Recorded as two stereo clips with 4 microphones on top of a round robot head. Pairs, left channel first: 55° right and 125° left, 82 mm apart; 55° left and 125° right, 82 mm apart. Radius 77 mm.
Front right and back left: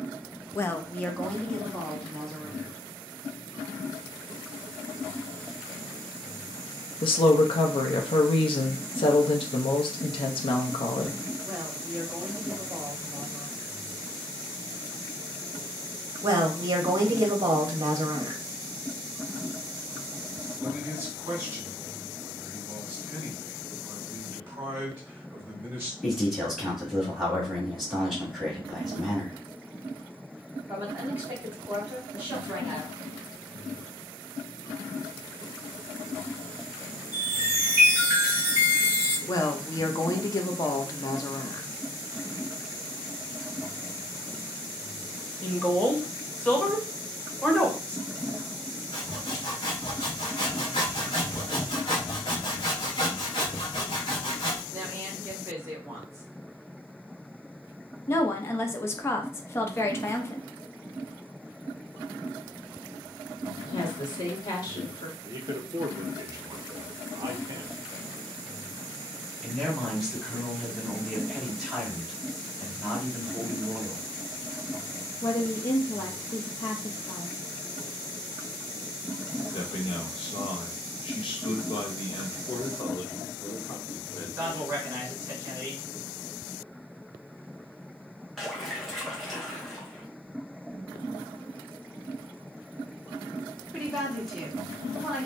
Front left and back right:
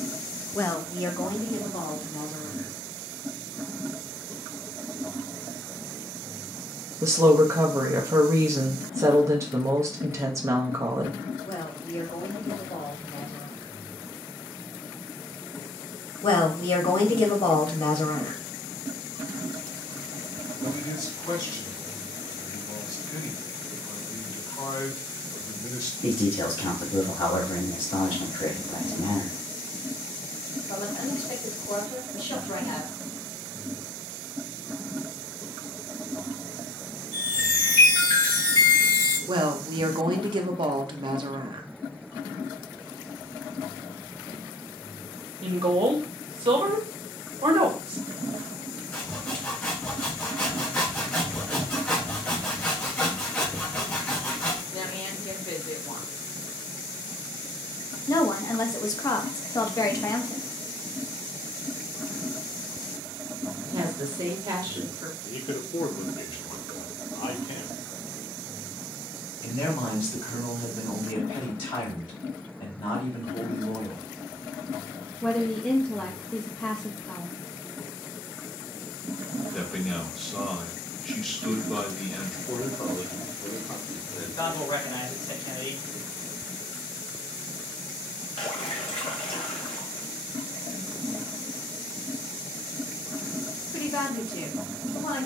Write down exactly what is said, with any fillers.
Well, we are going to get involved in Walter River. The slow recovery of her reason settled into the most intense melancholy. Well, we are going to give a ball to Mazarana. Well, we are going to give a ball to Mazarana. But it is questionable whether he lost anything by being deprived of the ministry. These details counted little, however, in the astonishment created by his manner. From an unexpected quarter, the shot rang out. Well, we are going to give a ball to Mazarana. In gold, silver, or notes? Now, Anne, guess who it won? No one, unless it was Crofts, felt very triumphant. He has the same passion for... He could afford litigation like that. I can't. In their minds, the colonel had been only a petty tyrant, and not even wholly loyal. Whether the intellect is a passive power. Stepping outside, she stood by the end for the public. God will recognize it, said Kennedy. Pretty bad with you. Come on.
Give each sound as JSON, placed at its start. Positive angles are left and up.
{"t": 0.6, "sound": "a woman speaking", "azimuth_deg": -5, "distance_m": 0.5}
{"t": 7.0, "sound": "a woman speaking", "azimuth_deg": -70, "distance_m": 0.6}
{"t": 11.4, "sound": "a woman speaking", "azimuth_deg": 50, "distance_m": 2.5}
{"t": 16.2, "sound": "a woman speaking", "azimuth_deg": 80, "distance_m": 1.2}
{"t": 20.6, "sound": "a man speaking", "azimuth_deg": 65, "distance_m": 2.5}
{"t": 26.0, "sound": "a man speaking", "azimuth_deg": 40, "distance_m": 2.0}
{"t": 30.7, "sound": "a woman speaking", "azimuth_deg": 55, "distance_m": 2.0}
{"t": 37.1, "sound": "a chime", "azimuth_deg": 60, "distance_m": 1.6}
{"t": 39.3, "sound": "a woman speaking", "azimuth_deg": -105, "distance_m": 0.7}
{"t": 45.4, "sound": "a woman speaking", "azimuth_deg": -130, "distance_m": 1.1}
{"t": 48.9, "sound": "sawing", "azimuth_deg": -20, "distance_m": 0.7}
{"t": 54.7, "sound": "a woman speaking", "azimuth_deg": 65, "distance_m": 1.4}
{"t": 58.1, "sound": "a woman speaking", "azimuth_deg": 5, "distance_m": 0.7}
{"t": 63.6, "sound": "a woman speaking", "azimuth_deg": -95, "distance_m": 1.7}
{"t": 65.2, "sound": "a man speaking", "azimuth_deg": 75, "distance_m": 0.8}
{"t": 69.4, "sound": "a man speaking", "azimuth_deg": 40, "distance_m": 1.9}
{"t": 75.2, "sound": "a woman speaking", "azimuth_deg": -20, "distance_m": 0.7}
{"t": 79.5, "sound": "a man speaking", "azimuth_deg": -35, "distance_m": 1.0}
{"t": 82.5, "sound": "a man speaking", "azimuth_deg": 0, "distance_m": 0.8}
{"t": 84.4, "sound": "a man speaking", "azimuth_deg": 70, "distance_m": 2.5}
{"t": 88.4, "sound": "a splash", "azimuth_deg": 35, "distance_m": 0.7}
{"t": 93.7, "sound": "a woman speaking", "azimuth_deg": 35, "distance_m": 1.3}